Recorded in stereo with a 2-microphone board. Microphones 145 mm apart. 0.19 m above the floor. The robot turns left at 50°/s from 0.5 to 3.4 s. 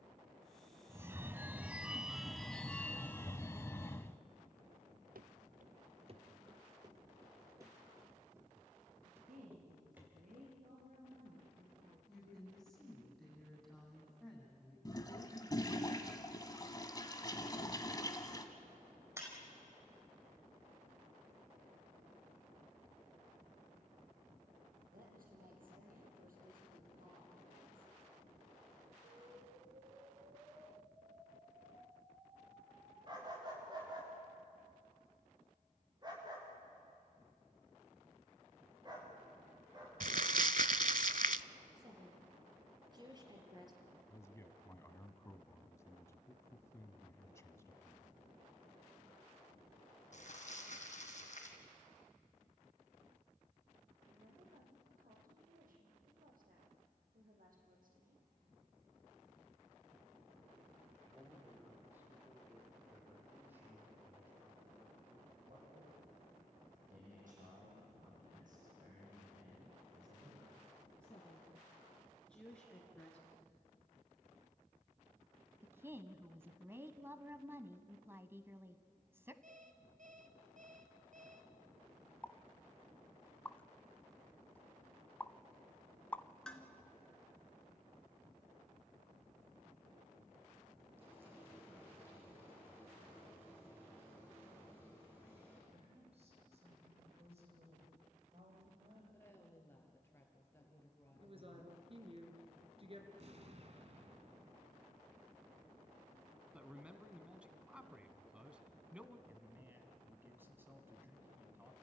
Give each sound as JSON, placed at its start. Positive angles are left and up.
{"t": 0.9, "sound": "a phone ringing", "side_deg": -20, "distance_m": 0.6}
{"t": 5.2, "sound": "running footsteps", "side_deg": -80, "distance_m": 0.9}
{"t": 9.1, "sound": "a woman speaking", "side_deg": -70, "distance_m": 4.5}
{"t": 12.1, "sound": "a woman speaking", "side_deg": 0, "distance_m": 10.0}
{"t": 14.8, "sound": "a toilet flushing", "side_deg": 25, "distance_m": 1.7}
{"t": 19.2, "sound": "breaking glass", "side_deg": -20, "distance_m": 5.0}
{"t": 24.9, "sound": "a woman speaking", "side_deg": -80, "distance_m": 6.5}
{"t": 29.0, "sound": "an explosion", "side_deg": -75, "distance_m": 7.0}
{"t": 33.1, "sound": "a dog barking", "side_deg": -30, "distance_m": 7.5}
{"t": 40.0, "sound": "crumpling", "side_deg": -70, "distance_m": 0.6}
{"t": 41.8, "sound": "a woman speaking", "side_deg": -30, "distance_m": 4.5}
{"t": 44.1, "sound": "a man speaking", "side_deg": 20, "distance_m": 1.1}
{"t": 50.1, "sound": "crumpling", "side_deg": 55, "distance_m": 3.5}
{"t": 54.1, "sound": "a woman speaking", "side_deg": -75, "distance_m": 6.0}
{"t": 61.1, "sound": "a man speaking", "side_deg": -15, "distance_m": 6.0}
{"t": 65.5, "sound": "a man speaking", "side_deg": -65, "distance_m": 9.0}
{"t": 71.0, "sound": "a woman speaking", "side_deg": 5, "distance_m": 3.0}
{"t": 75.6, "sound": "a woman speaking", "side_deg": -15, "distance_m": 1.0}
{"t": 79.4, "sound": "an alarm clock", "side_deg": -65, "distance_m": 1.5}
{"t": 82.2, "sound": "a pop", "side_deg": 10, "distance_m": 0.7}
{"t": 86.5, "sound": "dishes clattering", "side_deg": 5, "distance_m": 1.8}
{"t": 91.0, "sound": "frying", "side_deg": -15, "distance_m": 9.5}
{"t": 95.7, "sound": "a woman speaking", "side_deg": -50, "distance_m": 9.0}
{"t": 99.1, "sound": "a woman speaking", "side_deg": 15, "distance_m": 4.0}
{"t": 101.2, "sound": "a woman speaking", "side_deg": -40, "distance_m": 3.0}
{"t": 103.2, "sound": "an explosion", "side_deg": -50, "distance_m": 1.0}
{"t": 106.5, "sound": "a man speaking", "side_deg": -10, "distance_m": 1.3}
{"t": 109.3, "sound": "a man speaking", "side_deg": -15, "distance_m": 1.5}